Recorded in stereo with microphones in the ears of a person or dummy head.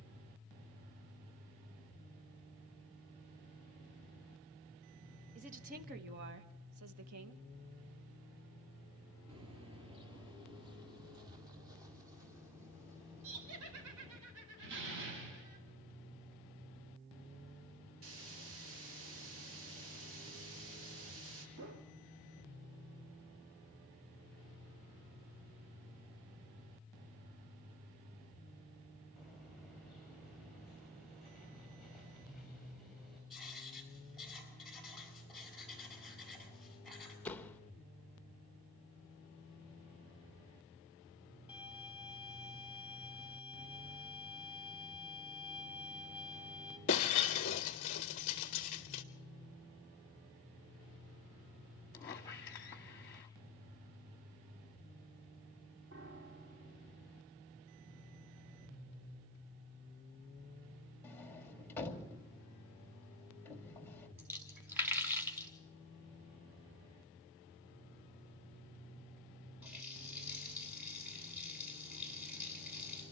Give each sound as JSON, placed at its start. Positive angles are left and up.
{"t": 5.3, "sound": "a woman speaking", "side_deg": -40, "distance_m": 2.5}
{"t": 9.3, "sound": "footsteps", "side_deg": -30, "distance_m": 1.6}
{"t": 13.2, "sound": "laughter", "side_deg": -85, "distance_m": 5.0}
{"t": 14.6, "sound": "a door slam", "side_deg": -65, "distance_m": 8.5}
{"t": 18.0, "sound": "a hiss", "side_deg": -75, "distance_m": 7.5}
{"t": 21.6, "sound": "a whoosh", "side_deg": -55, "distance_m": 1.9}
{"t": 29.2, "sound": "footsteps", "side_deg": 0, "distance_m": 6.0}
{"t": 33.3, "sound": "writing", "side_deg": -5, "distance_m": 7.0}
{"t": 37.2, "sound": "a door slam", "side_deg": 10, "distance_m": 1.0}
{"t": 41.5, "sound": "a violin", "side_deg": -10, "distance_m": 3.0}
{"t": 46.9, "sound": "breaking glass", "side_deg": 25, "distance_m": 0.5}
{"t": 51.9, "sound": "a squeak", "side_deg": 15, "distance_m": 1.0}
{"t": 55.9, "sound": "a piano", "side_deg": -65, "distance_m": 3.5}
{"t": 61.0, "sound": "a sliding door", "side_deg": 10, "distance_m": 2.0}
{"t": 64.2, "sound": "a splash", "side_deg": -5, "distance_m": 1.8}
{"t": 69.6, "sound": "a running tap", "side_deg": -10, "distance_m": 9.0}